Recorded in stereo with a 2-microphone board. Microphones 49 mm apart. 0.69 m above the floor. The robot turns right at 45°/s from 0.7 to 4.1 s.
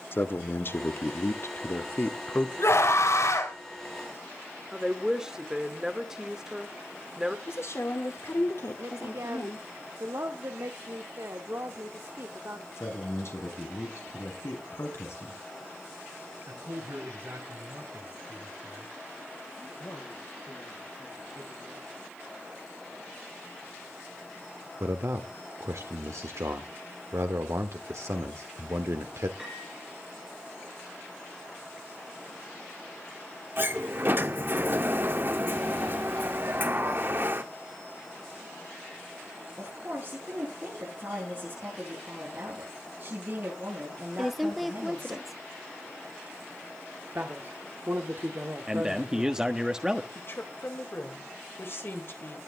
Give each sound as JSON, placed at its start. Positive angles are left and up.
{"t": 0.1, "sound": "a man speaking", "azimuth_deg": 60, "distance_m": 1.6}
{"t": 2.6, "sound": "a scream", "azimuth_deg": 65, "distance_m": 4.0}
{"t": 4.7, "sound": "a woman speaking", "side_deg": -15, "distance_m": 2.5}
{"t": 7.5, "sound": "a woman speaking", "side_deg": 60, "distance_m": 2.5}
{"t": 8.8, "sound": "a woman speaking", "side_deg": -70, "distance_m": 1.4}
{"t": 12.8, "sound": "a man speaking", "side_deg": 65, "distance_m": 5.0}
{"t": 16.5, "sound": "a man speaking", "side_deg": -65, "distance_m": 9.5}
{"t": 19.6, "sound": "a man speaking", "side_deg": 50, "distance_m": 9.5}
{"t": 24.8, "sound": "a man speaking", "side_deg": -75, "distance_m": 1.5}
{"t": 29.4, "sound": "a piano", "side_deg": -5, "distance_m": 5.5}
{"t": 33.6, "sound": "a sliding door", "side_deg": -45, "distance_m": 1.4}
{"t": 39.6, "sound": "a woman speaking", "side_deg": -40, "distance_m": 9.0}
{"t": 44.1, "sound": "a woman speaking", "side_deg": 0, "distance_m": 1.0}
{"t": 47.1, "sound": "a man speaking", "side_deg": -50, "distance_m": 2.0}
{"t": 48.7, "sound": "a man speaking", "side_deg": -15, "distance_m": 1.4}
{"t": 50.1, "sound": "a woman speaking", "side_deg": 50, "distance_m": 3.5}